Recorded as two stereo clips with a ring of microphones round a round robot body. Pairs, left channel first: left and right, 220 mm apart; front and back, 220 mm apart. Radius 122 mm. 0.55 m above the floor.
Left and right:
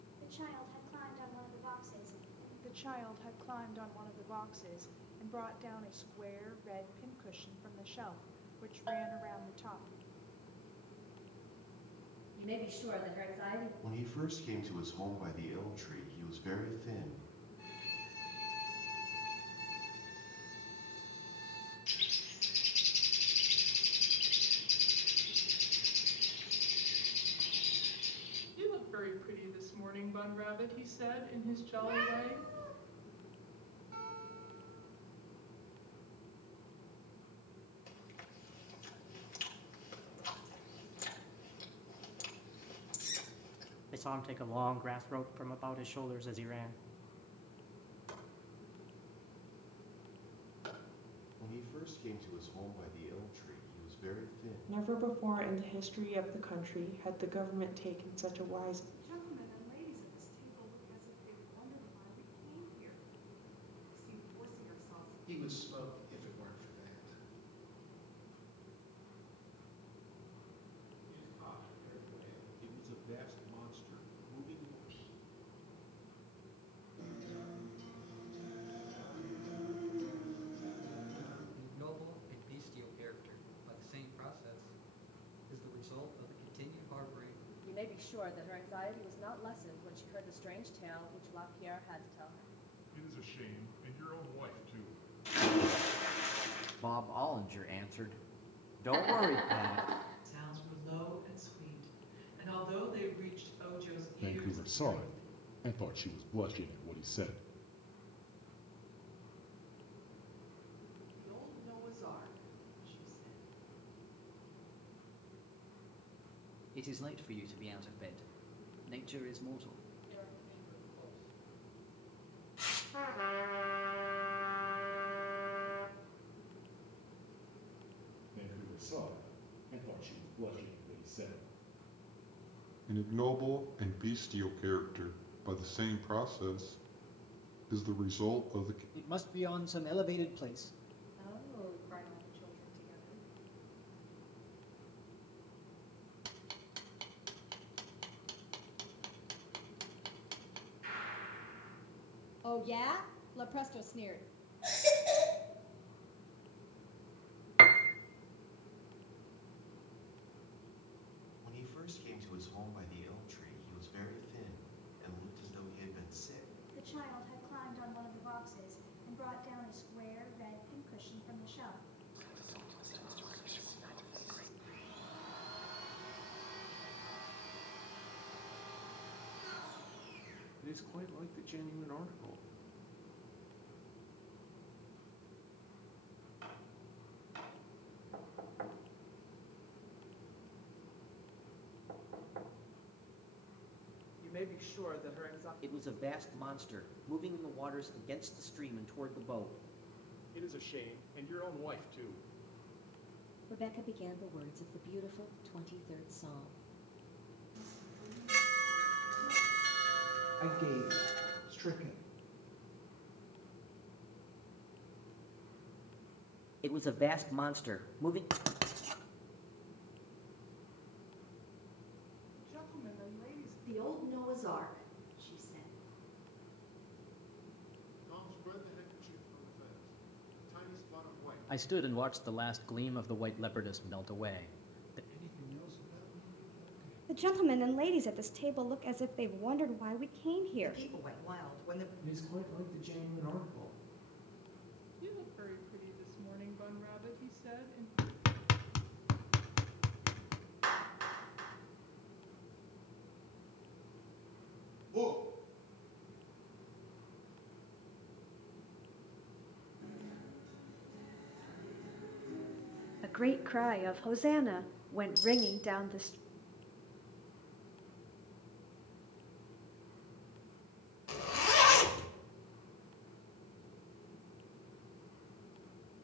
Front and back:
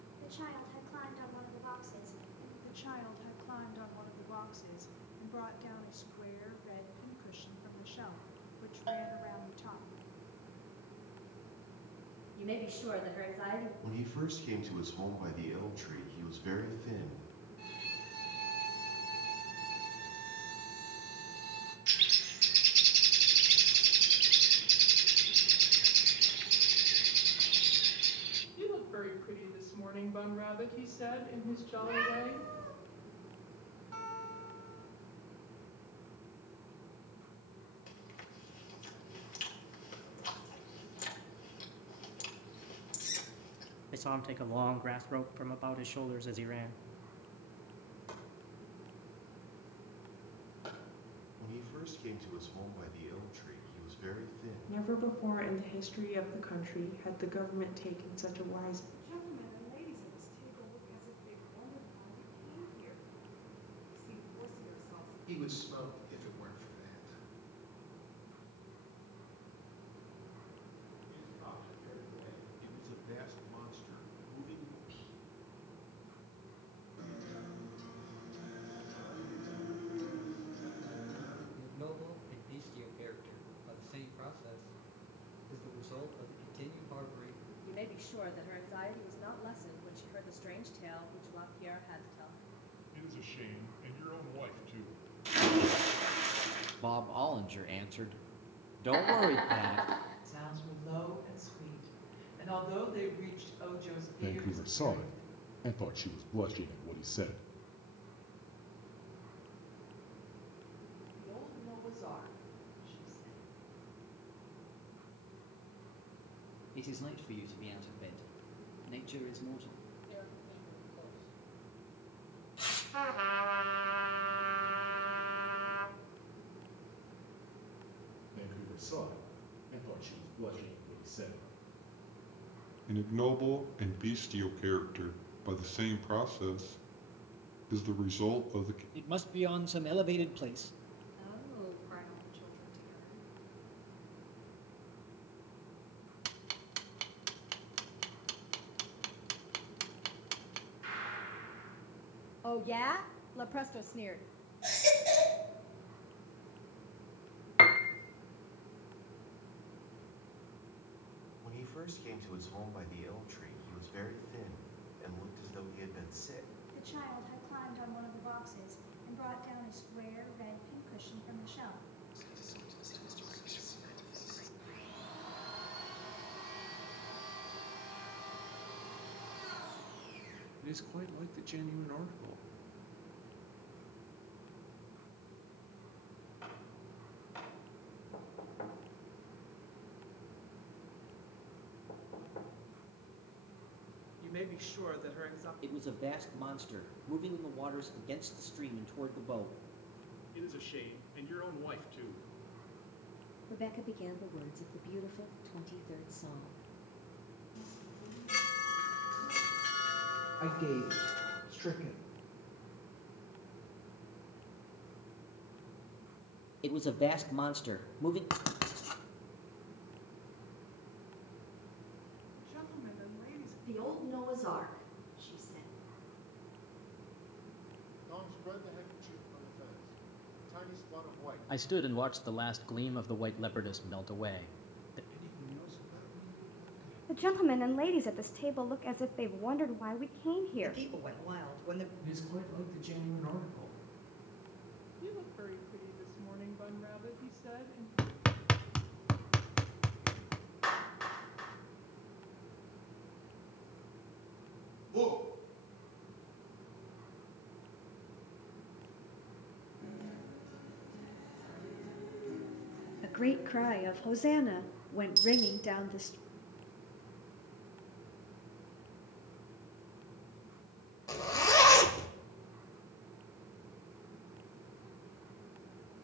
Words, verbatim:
The child had climbed on one of the boxes. The child had climbed on one of the boxes and brought down a square red pincushion from the shelf, which ran around the top. You may be sure that her anxiety... When he first came to his home by the elm tree, he was very thin. You look very pretty this morning, Bun Rabbit, he said in his jolly way. I saw him take a long grass rope from about his shoulders as he ran. When he first came to his home by the elm tree, he was very thin. Never before in the history of the country had the government taken such a wise... Gentlemen and ladies at this table look as if they wondered how we came here. See, forcing ourselves... He would smoke if it weren't for that. His cough carried away. It was a vast monster, moving in peace. Noble and bestial character of the same process is the result of the continued harboring. You may be sure that her anxiety was not lessened when she heard the strange tale which Lapierre had to tell her. It is a shame, and your own wife, too. Bob Ollinger answered, "Don't worry, Pat." Sounds were low and sweet, and although they reached Ojo's ears... Vancouver saw it, and thought she was blushing at what he said. The old Noah's Ark, she said. It is late for you to be out of bed. Nature is mortal. Vancouver saw it, and thought she was blushing at what he said. An ignoble and bestial character, by the same process, is the result of the... It must be on some elevated place. Oh, cried all the children together. Oh, yeah? Lepresto sneered. When he first came to his home by the elm tree, he was very thin and looked as though he had been sick. The child had climbed on one of the boxes and brought down a square red pincushion from the shelf. It is quite like the genuine article. You may be sure that her anxiety... It was a vast monster, moving in the waters against the stream and toward the boat. It is a shame, and your own wife, too. Rebecca began the words of the beautiful twenty-third Psalm. I gazed, stricken. It was a vast monster, moving... Gentlemen and ladies... The old Noah's Ark, she said. Tom spread the handkerchief on the fence. A tiny spot of white. I stood and watched the last gleam of the white leopardess melt away. The... Anything else about me? The gentlemen and ladies at this table look as if they've wondered why we came here. The people went wild when the... It is quite like the genuine article. You look very pretty this morning, Bun Rabbit, he said. And... Whoa! A great cry of Hosanna went ringing down the street.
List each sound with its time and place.
0.2 s a woman speaking: 145° right, 2.5 m
2.6 s a woman speaking: 5° right, 1.3 m
8.9 s a bell: 165° right, 0.8 m
12.4 s a woman speaking: 145° right, 6.5 m
13.8 s a man speaking: 175° left, 5 m
17.6 s a violin: 170° left, 2.5 m
21.9 s a bird: 150° left, 0.6 m
28.6 s a woman speaking: 80° right, 3 m
31.8 s a cat meowing: 130° right, 2.5 m
33.9 s a guitar: 145° right, 3.5 m
37.9 s chewing: 45° left, 2.0 m
43.9 s a man speaking: 175° right, 0.7 m
48.1 s chopping: 105° right, 3 m
51.4 s a man speaking: 160° left, 4 m
54.7 s a woman speaking: 40° right, 1.6 m
58.9 s a woman speaking: 110° right, 5 m
65.3 s a man speaking: 160° right, 6.5 m
71.1 s a man speaking: 105° right, 8 m
72.6 s a man speaking: 155° right, 4 m
74.9 s whispering: 150° right, 6 m
77.0 s a guitar: 155° right, 7.5 m
81.5 s a man speaking: 115° right, 2 m
87.6 s a woman speaking: 25° left, 0.9 m
92.9 s a man speaking: 125° left, 2.5 m
95.2 s a splash: 135° left, 1.3 m
96.8 s a man speaking: 155° left, 1.0 m
98.9 s laughter: 145° right, 1.5 m
100.2 s a woman speaking: 100° right, 8.5 m
104.2 s a man speaking: 45° left, 1.0 m
111.2 s a woman speaking: 90° right, 3.5 m
116.7 s a man speaking: 10° right, 1.4 m
120.1 s tearing paper: 65° left, 2.5 m
122.9 s a trumpet: 170° left, 1.4 m
128.3 s a man speaking: 155° right, 7 m
132.9 s a man speaking: 150° right, 1.2 m
138.9 s a man speaking: 150° left, 0.7 m
141.2 s a woman speaking: 175° left, 2.5 m
146.2 s ticking: 160° right, 0.5 m
150.8 s a gunshot: 145° right, 7.5 m
152.4 s a woman speaking: 70° left, 0.9 m
154.6 s a baby crying: 175° right, 5 m
157.6 s a piano: 45° right, 0.7 m
161.4 s a man speaking: 80° left, 3 m
166.7 s a woman speaking: 135° left, 4 m
172.2 s whispering: 10° right, 0.8 m
174.6 s a blender: 130° right, 8 m
180.6 s a man speaking: 170° left, 0.9 m
186.4 s chopping: 95° right, 7 m
188.1 s knocking: 60° right, 1.8 m
194.2 s a woman speaking: 170° left, 1.4 m
195.6 s a man speaking: 175° right, 1.1 m
200.3 s a man speaking: 20° left, 1.7 m
203.5 s a woman speaking: 35° left, 0.9 m
207.6 s a chime: 55° right, 1.7 m
210.4 s a woman speaking: 100° right, 1.8 m
216.6 s a man speaking: 20° left, 0.9 m
218.3 s writing: 30° right, 0.8 m
222.3 s a woman speaking: 175° left, 2.5 m
223.7 s a woman speaking: 145° right, 5 m
228.1 s a man speaking: 110° left, 3.5 m
231.5 s a man speaking: 40° left, 0.6 m
235.1 s a man speaking: 140° right, 2.5 m
237.1 s a woman speaking: 75° right, 0.7 m
240.6 s a woman speaking: 125° left, 2 m
242.0 s a man speaking: straight behind, 4.5 m
245.0 s a woman speaking: 105° right, 0.9 m
248.0 s hammering: 85° left, 0.5 m
250.6 s a clap: 90° right, 1.7 m
254.9 s a shout: 145° right, 2.5 m
259.8 s a guitar: 95° right, 8 m
263.0 s a woman speaking: 10° right, 0.9 m
265.2 s a dropped coin: 110° left, 3 m
271.1 s a zipper: 75° left, 1.6 m